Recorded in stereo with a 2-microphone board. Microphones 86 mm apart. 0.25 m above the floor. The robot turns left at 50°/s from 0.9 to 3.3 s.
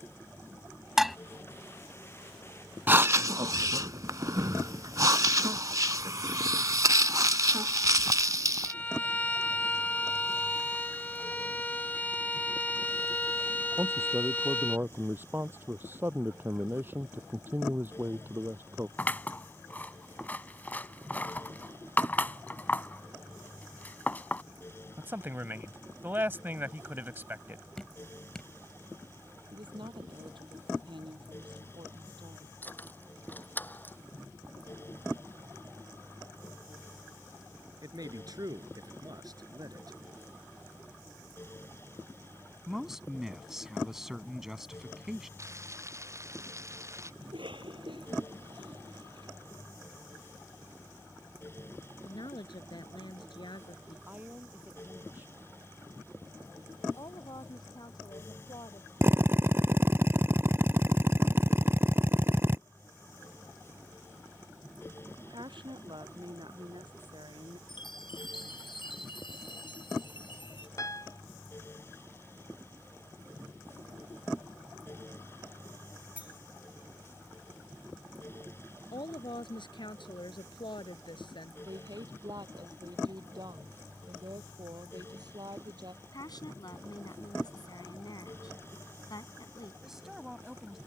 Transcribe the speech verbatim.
Once a study toward the north in response to a sudden determination to continue his way to the west coast. But something remained, the last thing that he could have expected. He was not a diligent companion for his important study. It may be true, if it must, let it. Most myths have a certain justification. The knowledge of that land's geography. Iron is its English. All of Osmond's counselors applauded. Passionate love may not be necessary. All of Ozma's counselors applauded this scent. They hate black as they do dung, and therefore they dislike the just. Passionate love may not be necessary in marriage, but at least the store won't open to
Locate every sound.
1.0 s dishes clattering: 5° right (ahead or behind); by 1.2 s centre (ahead or behind)
2.9 s breathing: 25° right (ahead or behind); by 8.8 s 45° right (ahead or behind)
8.6 s a violin: 20° left (ahead or behind)
13.8 s a man speaking: 25° right (ahead or behind)
19.0 s scissors: 20° left (ahead or behind)
25.0 s a man speaking: 25° right (ahead or behind)
27.8 s dripping: 10° left (ahead or behind)
29.5 s a woman speaking: 70° right (ahead or behind)
32.6 s keys jangling: 20° left (ahead or behind)
37.8 s a man speaking: 50° right (ahead or behind)
42.7 s a man speaking: 5° right (ahead or behind)
45.4 s frying: 35° right (ahead or behind)
47.2 s a cough: 80° right
52.0 s a woman speaking: 70° left (ahead or behind)
54.1 s a woman speaking: 20° right (ahead or behind)
57.0 s a woman speaking: 55° left (ahead or behind)
59.0 s a drill: 30° right (ahead or behind)
65.2 s a woman speaking: 70° right (ahead or behind)
67.7 s a chime: 70° left (ahead or behind)
70.8 s a piano: 40° left (ahead or behind)
76.2 s cutlery clinking: 15° right (ahead or behind)
78.9 s a woman speaking: 75° left (ahead or behind)
81.7 s a woman speaking: 55° right (ahead or behind)
86.0 s a woman speaking: 55° left (ahead or behind)
89.8 s a woman speaking: 5° right (ahead or behind)